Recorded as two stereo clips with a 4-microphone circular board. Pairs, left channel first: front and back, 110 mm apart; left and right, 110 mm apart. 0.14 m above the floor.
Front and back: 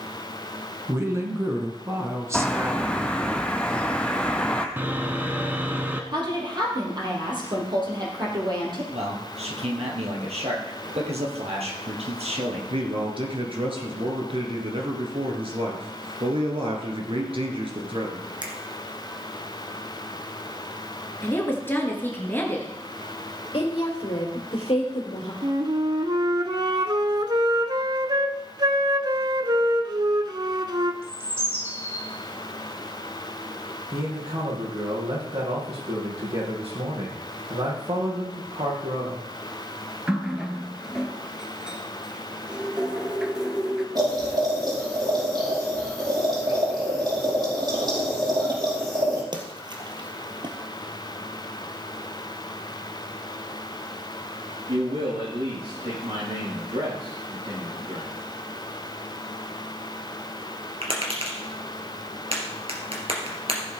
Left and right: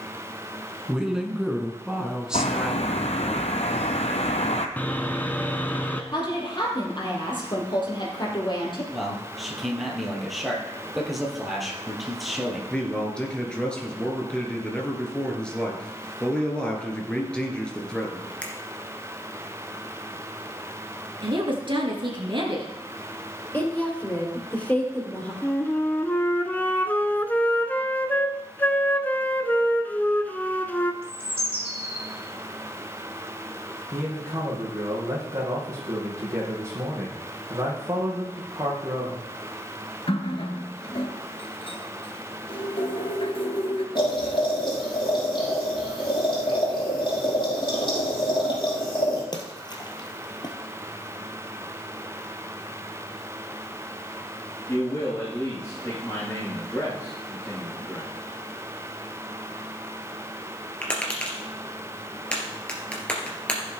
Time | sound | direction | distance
0.9 | a woman speaking | 165° right | 1.4 m
2.3 | a bird | 80° left | 0.8 m
4.8 | sawing | 140° left | 1.0 m
6.1 | a woman speaking | 135° left | 3.5 m
8.9 | a man speaking | straight behind | 3 m
12.7 | a man speaking | 170° left | 2.5 m
18.4 | a finger snap | 165° left | 2 m
21.2 | a woman speaking | 65° right | 2.5 m
23.5 | a woman speaking | 15° left | 3 m
25.4 | a flute | 155° left | 0.7 m
31.0 | a bird | 115° right | 3.5 m
33.9 | a man speaking | 150° right | 4.5 m
40.1 | a running tap | 100° left | 1.5 m
44.0 | boiling | 130° left | 5 m
49.3 | a splash | 135° left | 1.4 m
54.7 | a man speaking | 160° left | 7 m
60.8 | tapping | 170° left | 2.5 m